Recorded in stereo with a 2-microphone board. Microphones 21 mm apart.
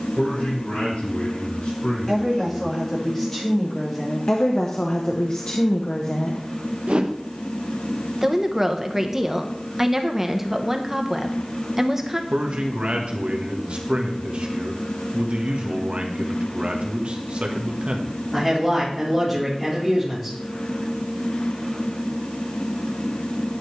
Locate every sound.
0.1 s a man speaking: 75° left (ahead or behind), 4.5 m; by 2.8 s 85° left, 5.5 m
2.1 s a woman speaking: 15° left (ahead or behind), 1.9 m
4.3 s a woman speaking: 55° left (ahead or behind), 0.9 m
6.9 s a whoosh: 60° right (ahead or behind), 0.6 m
8.2 s a woman speaking: 15° right (ahead or behind), 0.8 m
12.3 s a man speaking: 65° right (ahead or behind), 1.2 m
18.3 s a man speaking: centre (ahead or behind), 2 m